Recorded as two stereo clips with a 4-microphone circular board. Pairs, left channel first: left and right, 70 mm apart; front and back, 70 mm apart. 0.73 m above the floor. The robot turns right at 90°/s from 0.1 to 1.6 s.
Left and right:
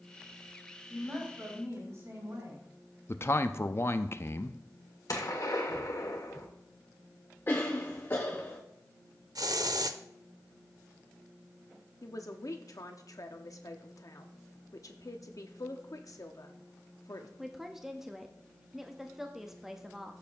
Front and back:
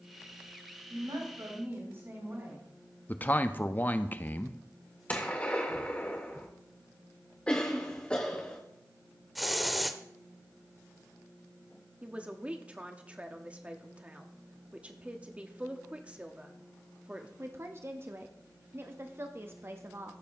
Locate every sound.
0.9 s a woman speaking: 165° left, 5 m; by 2.6 s 130° right, 5 m
3.1 s a man speaking: 55° left, 0.6 m
5.1 s a gunshot: 65° left, 1.9 m
7.5 s a cough: 60° left, 1.0 m
9.3 s a hiss: 90° right, 0.6 m
12.0 s a man speaking: 110° left, 1.1 m
17.4 s a woman speaking: 170° right, 0.7 m